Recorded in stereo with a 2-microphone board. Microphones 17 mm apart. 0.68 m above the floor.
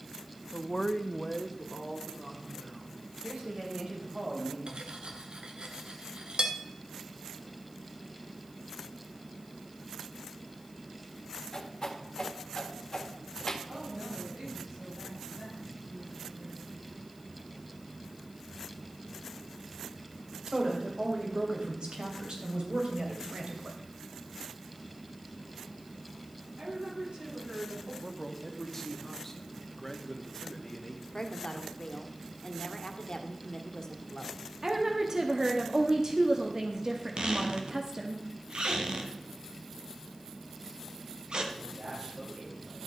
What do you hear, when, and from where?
0.5 s a woman speaking: 20° left (ahead or behind), 0.8 m; by 2.9 s 25° left (ahead or behind), 3.5 m
3.2 s a man speaking: 70° right (ahead or behind), 4 m
4.7 s cutlery clinking: 80° right, 1.5 m
11.5 s a whoosh: 45° left (ahead or behind), 1.5 m
13.7 s a woman speaking: 50° right (ahead or behind), 7 m
20.5 s a woman speaking: 70° right (ahead or behind), 3 m
26.6 s a woman speaking: 75° right (ahead or behind), 7.5 m
28.0 s a man speaking: 15° left (ahead or behind), 1.4 m
31.1 s a woman speaking: 45° left (ahead or behind), 1.7 m
34.6 s a woman speaking: 35° right (ahead or behind), 1.4 m
37.2 s a squeak: 75° right (ahead or behind), 1.6 m
41.5 s a man speaking: 30° right (ahead or behind), 5.5 m